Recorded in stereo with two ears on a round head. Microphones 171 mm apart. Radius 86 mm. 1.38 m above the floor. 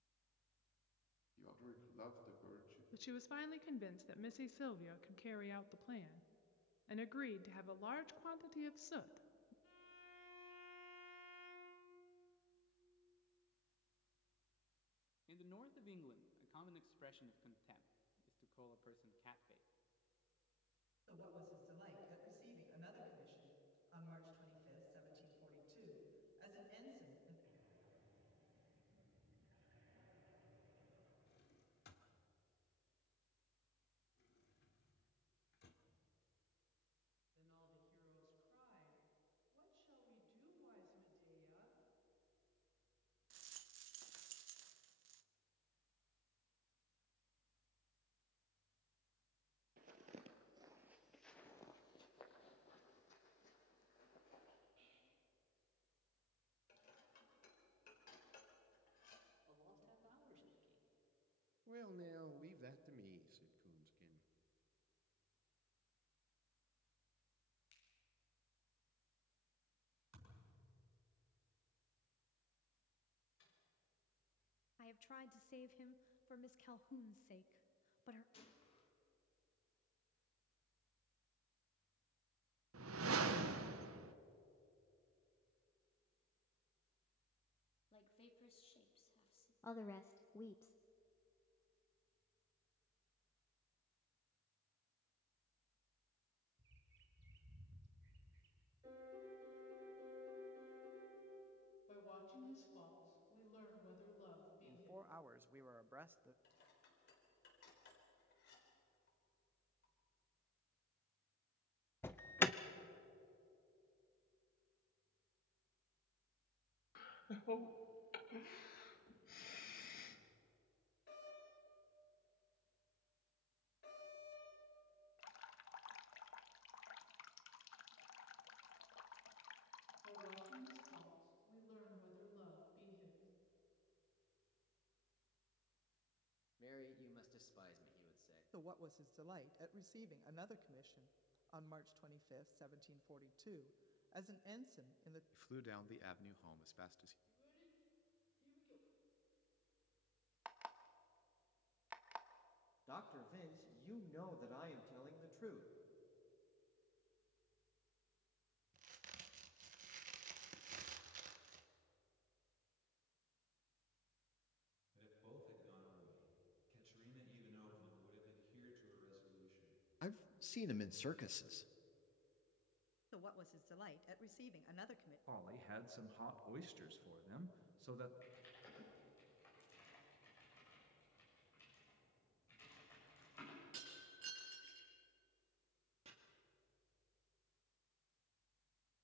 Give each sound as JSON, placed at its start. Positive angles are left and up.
{"t": 1.4, "sound": "a man speaking", "side_deg": 45, "distance_m": 2.5}
{"t": 2.9, "sound": "a woman speaking", "side_deg": 60, "distance_m": 0.7}
{"t": 9.6, "sound": "a violin", "side_deg": 70, "distance_m": 7.0}
{"t": 15.3, "sound": "a man speaking", "side_deg": 30, "distance_m": 0.9}
{"t": 21.1, "sound": "a woman speaking", "side_deg": -60, "distance_m": 8.0}
{"t": 27.4, "sound": "breathing", "side_deg": -65, "distance_m": 7.5}
{"t": 31.3, "sound": "a drawer", "side_deg": 55, "distance_m": 1.7}
{"t": 37.4, "sound": "a woman speaking", "side_deg": -65, "distance_m": 6.0}
{"t": 43.3, "sound": "a rattle", "side_deg": -70, "distance_m": 0.6}
{"t": 49.8, "sound": "footsteps", "side_deg": -45, "distance_m": 1.9}
{"t": 54.8, "sound": "whispering", "side_deg": -75, "distance_m": 6.0}
{"t": 56.7, "sound": "dishes clattering", "side_deg": 45, "distance_m": 3.5}
{"t": 59.5, "sound": "a man speaking", "side_deg": -40, "distance_m": 4.0}
{"t": 61.7, "sound": "a man speaking", "side_deg": -50, "distance_m": 1.0}
{"t": 67.7, "sound": "a finger snap", "side_deg": 65, "distance_m": 7.0}
{"t": 70.1, "sound": "a thud", "side_deg": -85, "distance_m": 7.5}
{"t": 73.4, "sound": "a microwave", "side_deg": 70, "distance_m": 5.5}
{"t": 74.8, "sound": "a woman speaking", "side_deg": 40, "distance_m": 0.7}
{"t": 78.3, "sound": "a gunshot", "side_deg": 30, "distance_m": 2.0}
{"t": 82.7, "sound": "a whoosh", "side_deg": -85, "distance_m": 0.9}
{"t": 87.9, "sound": "a woman speaking", "side_deg": 30, "distance_m": 2.5}
{"t": 89.6, "sound": "a woman speaking", "side_deg": 15, "distance_m": 0.5}
{"t": 96.6, "sound": "a bird", "side_deg": -65, "distance_m": 2.0}
{"t": 98.8, "sound": "a piano", "side_deg": -20, "distance_m": 9.5}
{"t": 101.9, "sound": "a woman speaking", "side_deg": 35, "distance_m": 7.0}
{"t": 104.6, "sound": "a man speaking", "side_deg": -10, "distance_m": 0.6}
{"t": 106.4, "sound": "dishes clattering", "side_deg": 60, "distance_m": 4.0}
{"t": 112.0, "sound": "an alarm", "side_deg": 10, "distance_m": 0.8}
{"t": 117.0, "sound": "laughter", "side_deg": 50, "distance_m": 1.7}
{"t": 121.1, "sound": "a doorbell", "side_deg": 55, "distance_m": 9.0}
{"t": 125.2, "sound": "dripping", "side_deg": 75, "distance_m": 0.8}
{"t": 130.0, "sound": "a woman speaking", "side_deg": 70, "distance_m": 7.0}
{"t": 136.6, "sound": "a man speaking", "side_deg": 25, "distance_m": 1.5}
{"t": 138.5, "sound": "a woman speaking", "side_deg": -20, "distance_m": 0.6}
{"t": 145.3, "sound": "a man speaking", "side_deg": 65, "distance_m": 0.5}
{"t": 147.2, "sound": "a child speaking", "side_deg": 25, "distance_m": 3.0}
{"t": 150.4, "sound": "an alarm clock", "side_deg": -10, "distance_m": 0.9}
{"t": 152.9, "sound": "a man speaking", "side_deg": 15, "distance_m": 1.6}
{"t": 158.7, "sound": "a crack", "side_deg": -45, "distance_m": 1.1}
{"t": 164.9, "sound": "a man speaking", "side_deg": -30, "distance_m": 9.5}
{"t": 170.0, "sound": "a man speaking", "side_deg": 40, "distance_m": 0.6}
{"t": 173.1, "sound": "a woman speaking", "side_deg": 65, "distance_m": 0.8}
{"t": 175.3, "sound": "a man speaking", "side_deg": -65, "distance_m": 1.1}
{"t": 178.2, "sound": "typing on a keyboard", "side_deg": 15, "distance_m": 7.5}
{"t": 183.7, "sound": "breaking glass", "side_deg": -80, "distance_m": 5.5}
{"t": 186.1, "sound": "chopping", "side_deg": -35, "distance_m": 3.0}